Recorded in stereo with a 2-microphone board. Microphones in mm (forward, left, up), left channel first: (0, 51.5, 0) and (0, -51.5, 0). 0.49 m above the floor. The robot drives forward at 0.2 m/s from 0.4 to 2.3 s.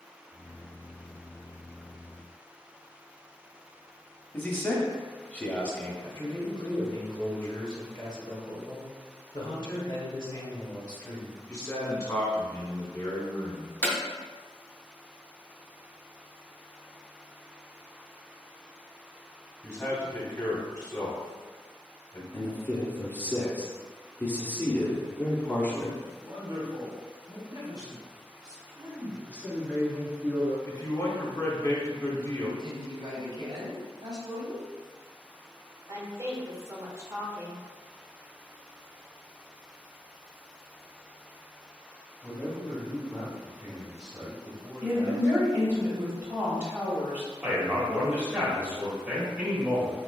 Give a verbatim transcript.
Is he sick? She asked me. After making through the main closures of Casa del Corvo, the hunter led his animal upstream. He sat and talked with me in the very room. He's had to take care of himself. And a fit of six. He succeeded, very partially. Wonderful. If you want your bread baked a good deal. Did you guys again? Asked William. I'm faint with so much talking. He had been very intimate with Tom Towers. I am not going to stand this sort of thing any longer.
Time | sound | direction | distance
4.3 | a man speaking | 15° left (ahead or behind) | 0.7 m
6.0 | a man speaking | 40° left (ahead or behind) | 1.1 m
11.5 | a man speaking | 30° left (ahead or behind) | 1.3 m
13.8 | hammering | 20° left (ahead or behind) | 0.6 m
19.6 | a man speaking | 35° left (ahead or behind) | 1.1 m
22.3 | a man speaking | 20° left (ahead or behind) | 0.8 m
26.2 | a man speaking | 35° right (ahead or behind) | 1.3 m
29.3 | a man speaking | 20° left (ahead or behind) | 1.4 m
30.6 | a man speaking | 30° left (ahead or behind) | 0.9 m
32.6 | a woman speaking | 45° right (ahead or behind) | 1.9 m
35.9 | a woman speaking | 25° right (ahead or behind) | 1.1 m
42.2 | a man speaking | 30° left (ahead or behind) | 2.0 m
44.8 | a woman speaking | 15° right (ahead or behind) | 1.2 m
47.4 | a man speaking | 10° right (ahead or behind) | 1.0 m